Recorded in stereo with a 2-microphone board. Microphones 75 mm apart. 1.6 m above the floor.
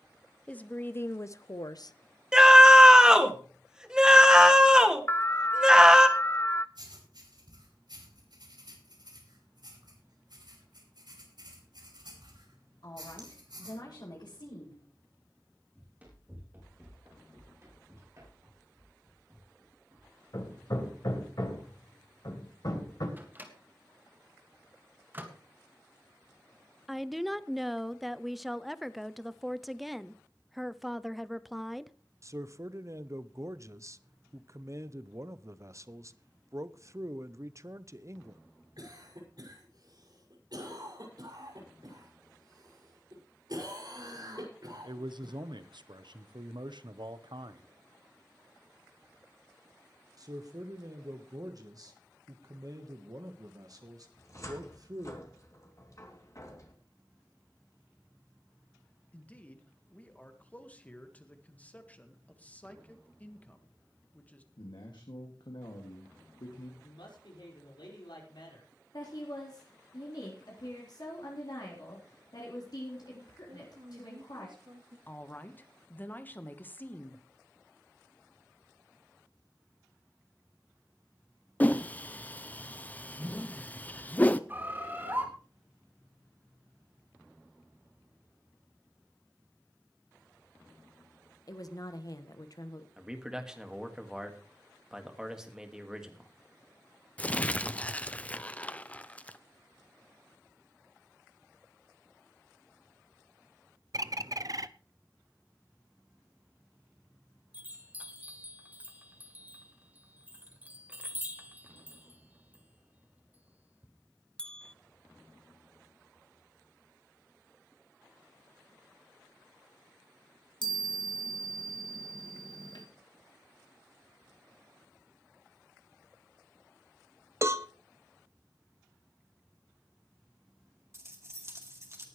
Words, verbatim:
His breathing was hoarse. No! No! No! All right, then I shall make a scene. I do not know that we shall ever go to the forts again, her father had replied. Sir Ferdinando Gorges, who commanded one of the vessels, broke through and returned to England. It was his only expression for emotion of all kind. Sir Ferdinando Gorges, who commanded one of the vessels, broke through. Indeed, we are close here to the conception of psychic income, which is national tonality. You must behave in a ladylike manner. That he was unique appeared so undeniable that it was deemed impertinent to inquire. All right, then I shall make a scene. It was not a hand that would tremble. A reproduction of a work of art by the artist that made the original.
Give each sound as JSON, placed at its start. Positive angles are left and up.
{"t": 0.5, "sound": "a woman speaking", "side_deg": 20, "distance_m": 0.9}
{"t": 2.3, "sound": "a scream", "side_deg": -10, "distance_m": 1.6}
{"t": 5.1, "sound": "an alarm", "side_deg": 30, "distance_m": 0.5}
{"t": 6.8, "sound": "writing", "side_deg": -70, "distance_m": 5.5}
{"t": 12.8, "sound": "a woman speaking", "side_deg": 70, "distance_m": 6.0}
{"t": 15.8, "sound": "running footsteps", "side_deg": -20, "distance_m": 6.5}
{"t": 20.3, "sound": "hammering", "side_deg": 60, "distance_m": 3.0}
{"t": 23.2, "sound": "a microwave", "side_deg": -25, "distance_m": 1.9}
{"t": 26.9, "sound": "a woman speaking", "side_deg": 0, "distance_m": 0.5}
{"t": 32.2, "sound": "a man speaking", "side_deg": -40, "distance_m": 0.7}
{"t": 38.8, "sound": "a cough", "side_deg": -60, "distance_m": 6.0}
{"t": 44.8, "sound": "a man speaking", "side_deg": -80, "distance_m": 1.0}
{"t": 50.2, "sound": "a man speaking", "side_deg": -55, "distance_m": 1.2}
{"t": 54.2, "sound": "a cupboard door", "side_deg": 45, "distance_m": 3.0}
{"t": 59.1, "sound": "a man speaking", "side_deg": 20, "distance_m": 1.7}
{"t": 64.6, "sound": "a man speaking", "side_deg": 80, "distance_m": 2.0}
{"t": 66.8, "sound": "a woman speaking", "side_deg": 90, "distance_m": 5.0}
{"t": 68.9, "sound": "a woman speaking", "side_deg": 65, "distance_m": 4.0}
{"t": 73.5, "sound": "a woman speaking", "side_deg": -80, "distance_m": 3.0}
{"t": 75.1, "sound": "a woman speaking", "side_deg": 25, "distance_m": 1.2}
{"t": 81.6, "sound": "a whoosh", "side_deg": 20, "distance_m": 0.7}
{"t": 84.5, "sound": "a bird", "side_deg": -30, "distance_m": 3.5}
{"t": 91.5, "sound": "a woman speaking", "side_deg": 55, "distance_m": 1.5}
{"t": 93.0, "sound": "a man speaking", "side_deg": -10, "distance_m": 1.8}
{"t": 97.2, "sound": "crumpling", "side_deg": 20, "distance_m": 0.6}
{"t": 103.9, "sound": "a bird", "side_deg": -50, "distance_m": 0.6}
{"t": 107.5, "sound": "a chime", "side_deg": -20, "distance_m": 1.8}
{"t": 114.4, "sound": "a bell", "side_deg": 10, "distance_m": 0.9}
{"t": 120.6, "sound": "a chime", "side_deg": 75, "distance_m": 2.0}
{"t": 127.4, "sound": "a cowbell", "side_deg": -35, "distance_m": 0.6}
{"t": 130.9, "sound": "keys jangling", "side_deg": -40, "distance_m": 2.5}